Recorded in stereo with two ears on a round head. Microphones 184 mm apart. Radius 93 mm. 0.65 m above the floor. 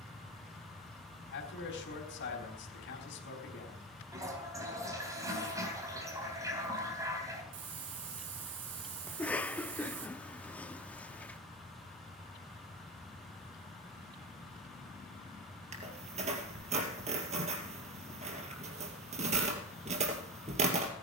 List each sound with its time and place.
1.3 s a man speaking: 60° left (ahead or behind), 4 m
4.1 s a toilet flushing: 15° right (ahead or behind), 3 m
7.5 s a hiss: 70° right (ahead or behind), 3 m
9.1 s a cough: 10° left (ahead or behind), 0.9 m
15.7 s a squeak: 35° right (ahead or behind), 2.5 m